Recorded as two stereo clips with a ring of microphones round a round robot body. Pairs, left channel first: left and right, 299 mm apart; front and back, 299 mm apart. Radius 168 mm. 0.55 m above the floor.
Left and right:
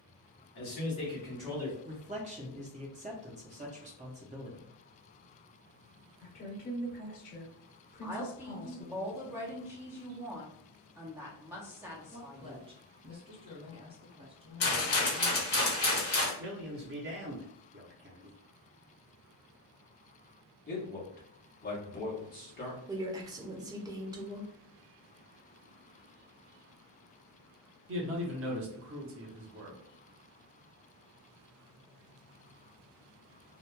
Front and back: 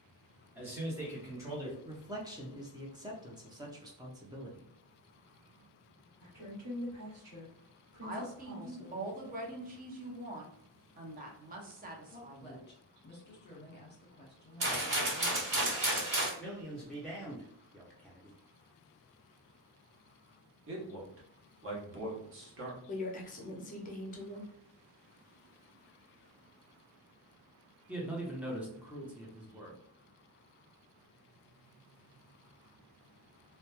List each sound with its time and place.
0.6 s a man speaking: 100° left, 1.1 m; by 1.8 s 120° right, 0.9 m
1.9 s a man speaking: 120° right, 0.6 m
6.2 s a woman speaking: 140° left, 1.8 m
8.0 s a woman speaking: 165° right, 0.6 m
12.1 s a woman speaking: 30° right, 1.1 m
14.6 s a rattle: 145° left, 1.6 m
16.4 s a man speaking: 85° right, 0.7 m
20.7 s a man speaking: 145° left, 1.0 m
22.9 s a woman speaking: 25° right, 0.6 m
27.9 s a man speaking: 95° right, 0.8 m